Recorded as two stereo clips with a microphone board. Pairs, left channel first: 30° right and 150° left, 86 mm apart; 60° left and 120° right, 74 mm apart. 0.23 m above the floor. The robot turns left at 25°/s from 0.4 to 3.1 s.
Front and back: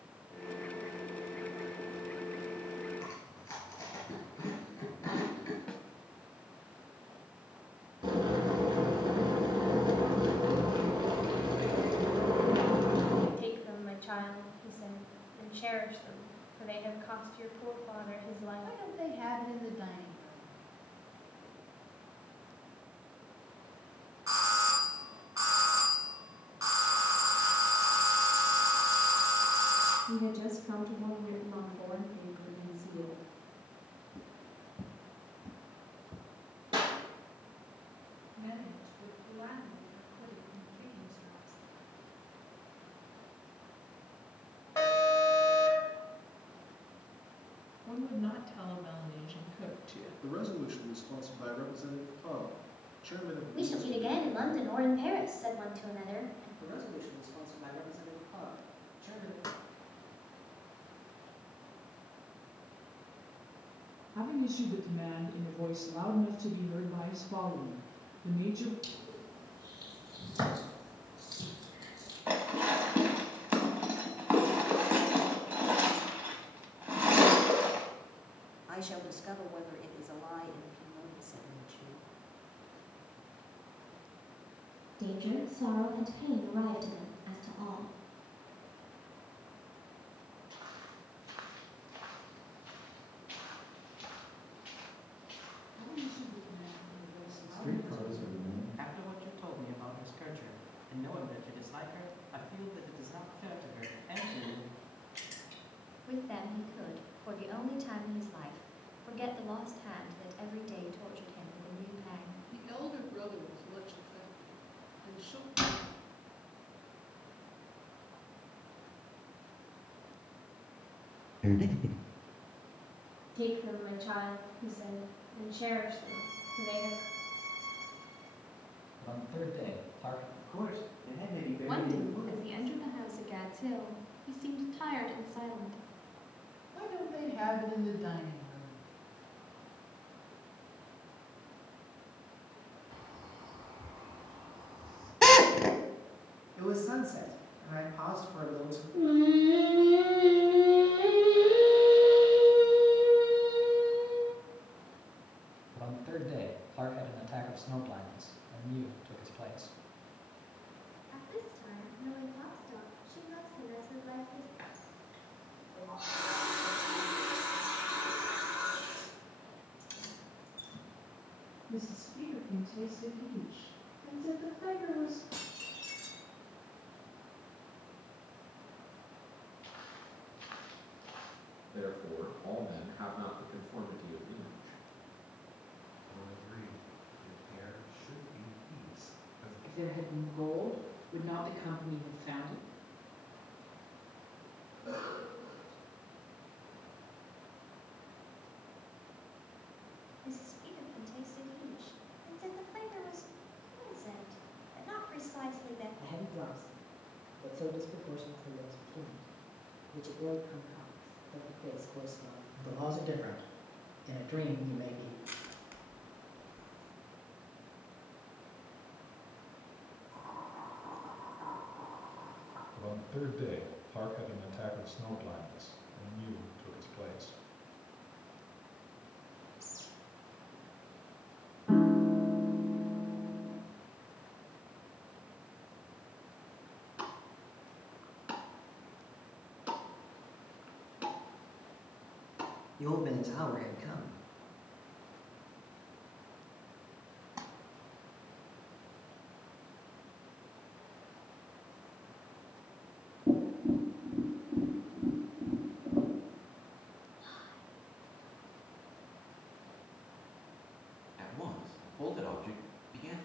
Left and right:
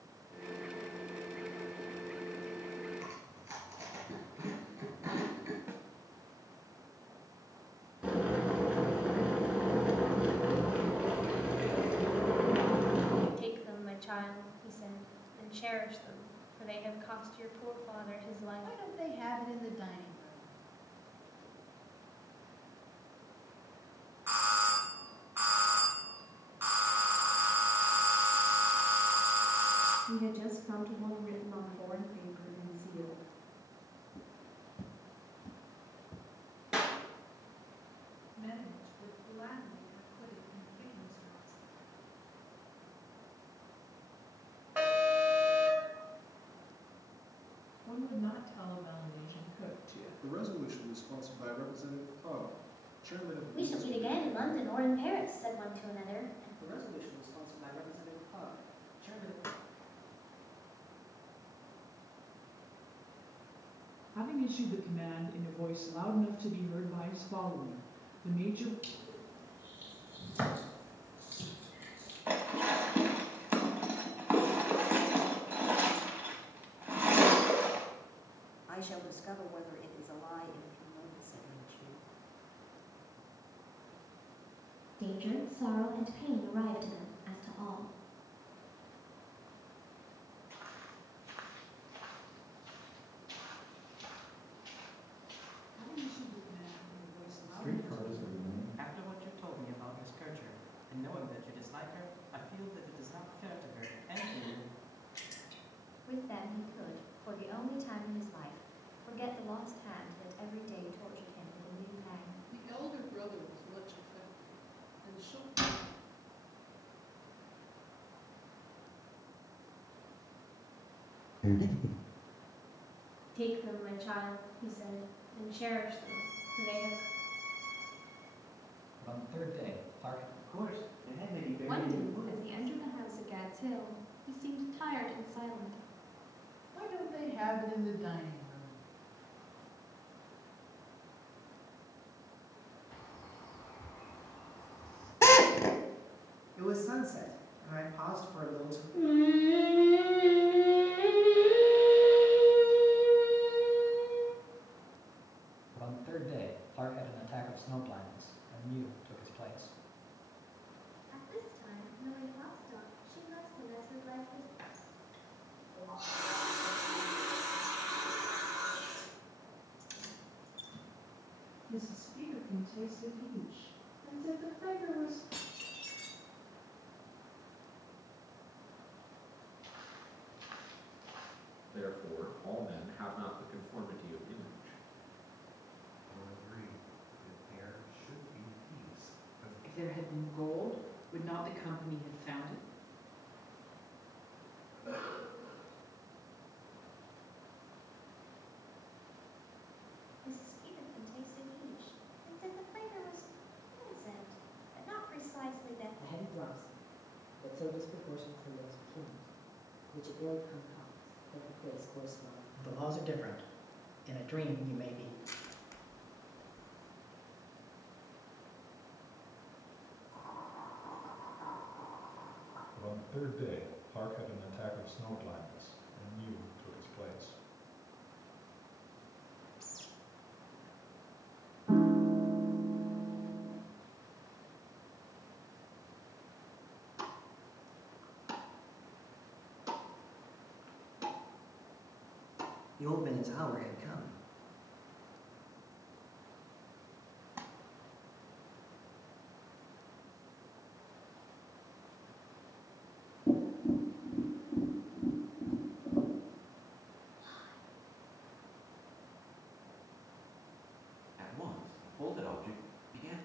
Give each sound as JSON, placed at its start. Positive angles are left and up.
{"t": 3.0, "sound": "chewing", "azimuth_deg": -80, "distance_m": 2.5}
{"t": 5.7, "sound": "a snare drum", "azimuth_deg": -100, "distance_m": 0.5}
{"t": 8.0, "sound": "boiling", "azimuth_deg": 165, "distance_m": 1.4}
{"t": 13.4, "sound": "a woman speaking", "azimuth_deg": -10, "distance_m": 1.0}
{"t": 18.6, "sound": "a woman speaking", "azimuth_deg": 155, "distance_m": 0.9}
{"t": 24.3, "sound": "a doorbell", "azimuth_deg": -170, "distance_m": 2.5}
{"t": 30.1, "sound": "a woman speaking", "azimuth_deg": -170, "distance_m": 1.9}
{"t": 34.1, "sound": "footsteps", "azimuth_deg": 80, "distance_m": 2.5}
{"t": 36.7, "sound": "a clap", "azimuth_deg": 160, "distance_m": 2.0}
{"t": 38.4, "sound": "a woman speaking", "azimuth_deg": 130, "distance_m": 3.0}
{"t": 44.8, "sound": "an alarm", "azimuth_deg": -65, "distance_m": 1.1}
{"t": 47.9, "sound": "a woman speaking", "azimuth_deg": 55, "distance_m": 1.5}
{"t": 50.2, "sound": "a man speaking", "azimuth_deg": -125, "distance_m": 2.0}
{"t": 53.5, "sound": "a woman speaking", "azimuth_deg": 85, "distance_m": 1.3}
{"t": 56.6, "sound": "a man speaking", "azimuth_deg": -170, "distance_m": 1.9}
{"t": 59.4, "sound": "a pop", "azimuth_deg": 15, "distance_m": 0.5}
{"t": 64.2, "sound": "a woman speaking", "azimuth_deg": 180, "distance_m": 2.5}
{"t": 68.8, "sound": "crushing", "azimuth_deg": -175, "distance_m": 3.0}
{"t": 72.3, "sound": "dishes clattering", "azimuth_deg": -155, "distance_m": 1.0}
{"t": 78.7, "sound": "a woman speaking", "azimuth_deg": 90, "distance_m": 1.0}
{"t": 85.0, "sound": "a woman speaking", "azimuth_deg": 170, "distance_m": 2.5}
{"t": 90.5, "sound": "footsteps", "azimuth_deg": 180, "distance_m": 0.9}
{"t": 95.8, "sound": "a woman speaking", "azimuth_deg": 155, "distance_m": 3.0}
{"t": 97.4, "sound": "a man speaking", "azimuth_deg": 170, "distance_m": 2.5}
{"t": 98.8, "sound": "a man speaking", "azimuth_deg": -150, "distance_m": 1.5}
{"t": 103.8, "sound": "a camera shutter", "azimuth_deg": 100, "distance_m": 3.0}
{"t": 106.1, "sound": "a woman speaking", "azimuth_deg": 70, "distance_m": 1.2}
{"t": 112.5, "sound": "a woman speaking", "azimuth_deg": -130, "distance_m": 2.5}
{"t": 115.6, "sound": "a door slam", "azimuth_deg": -125, "distance_m": 1.8}
{"t": 121.4, "sound": "breathing", "azimuth_deg": 70, "distance_m": 0.7}
{"t": 123.3, "sound": "a woman speaking", "azimuth_deg": 145, "distance_m": 3.0}
{"t": 126.0, "sound": "a violin", "azimuth_deg": -165, "distance_m": 0.6}
{"t": 129.0, "sound": "a man speaking", "azimuth_deg": -85, "distance_m": 1.9}
{"t": 130.3, "sound": "a man speaking", "azimuth_deg": -80, "distance_m": 3.5}
{"t": 131.7, "sound": "a woman speaking", "azimuth_deg": -125, "distance_m": 1.9}
{"t": 136.8, "sound": "a woman speaking", "azimuth_deg": -95, "distance_m": 1.5}
{"t": 142.9, "sound": "a bird", "azimuth_deg": 130, "distance_m": 3.5}
{"t": 145.2, "sound": "a drill", "azimuth_deg": 50, "distance_m": 0.7}
{"t": 146.6, "sound": "a man speaking", "azimuth_deg": -155, "distance_m": 3.0}
{"t": 148.9, "sound": "singing", "azimuth_deg": 125, "distance_m": 1.4}
{"t": 155.8, "sound": "a man speaking", "azimuth_deg": 90, "distance_m": 1.1}
{"t": 161.1, "sound": "a woman speaking", "azimuth_deg": -90, "distance_m": 3.0}
{"t": 164.6, "sound": "a running tap", "azimuth_deg": -135, "distance_m": 2.5}
{"t": 169.8, "sound": "keys jangling", "azimuth_deg": -85, "distance_m": 1.4}
{"t": 171.7, "sound": "a woman speaking", "azimuth_deg": -85, "distance_m": 2.5}
{"t": 175.3, "sound": "dishes clattering", "azimuth_deg": 130, "distance_m": 3.5}
{"t": 179.6, "sound": "footsteps", "azimuth_deg": -100, "distance_m": 1.8}
{"t": 181.7, "sound": "a man speaking", "azimuth_deg": 175, "distance_m": 2.5}
{"t": 186.1, "sound": "a man speaking", "azimuth_deg": -110, "distance_m": 1.4}
{"t": 189.6, "sound": "a woman speaking", "azimuth_deg": 130, "distance_m": 4.0}
{"t": 194.7, "sound": "a cough", "azimuth_deg": -175, "distance_m": 1.9}
{"t": 200.2, "sound": "a woman speaking", "azimuth_deg": 40, "distance_m": 1.2}
{"t": 206.0, "sound": "a man speaking", "azimuth_deg": 100, "distance_m": 4.0}
{"t": 212.6, "sound": "a man speaking", "azimuth_deg": 145, "distance_m": 2.5}
{"t": 215.2, "sound": "crushing", "azimuth_deg": 90, "distance_m": 0.9}
{"t": 220.1, "sound": "boiling", "azimuth_deg": 90, "distance_m": 3.5}
{"t": 222.8, "sound": "a man speaking", "azimuth_deg": 55, "distance_m": 1.2}
{"t": 229.6, "sound": "a bird", "azimuth_deg": 135, "distance_m": 1.2}
{"t": 231.7, "sound": "a piano", "azimuth_deg": -120, "distance_m": 0.5}
{"t": 237.0, "sound": "a pop", "azimuth_deg": -140, "distance_m": 1.2}
{"t": 242.8, "sound": "a man speaking", "azimuth_deg": -120, "distance_m": 1.8}
{"t": 247.4, "sound": "crumpling", "azimuth_deg": -170, "distance_m": 0.5}
{"t": 253.3, "sound": "tapping", "azimuth_deg": 115, "distance_m": 2.0}
{"t": 257.2, "sound": "whispering", "azimuth_deg": -100, "distance_m": 3.0}
{"t": 261.2, "sound": "a man speaking", "azimuth_deg": -115, "distance_m": 1.1}